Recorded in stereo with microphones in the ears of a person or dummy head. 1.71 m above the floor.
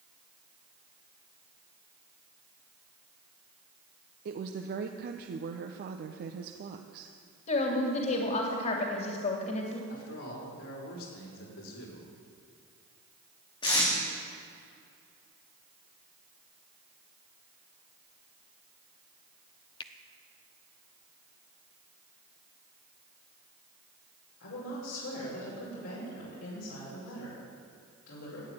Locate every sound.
4.2 s a woman speaking: 55° right (ahead or behind), 0.9 m
7.5 s a woman speaking: 50° left (ahead or behind), 2.5 m
9.9 s a man speaking: 85° left, 5.5 m
13.6 s tape being pulled: 25° left (ahead or behind), 3.5 m
19.8 s a finger snap: 25° left (ahead or behind), 0.8 m
24.4 s a woman speaking: 75° left (ahead or behind), 6 m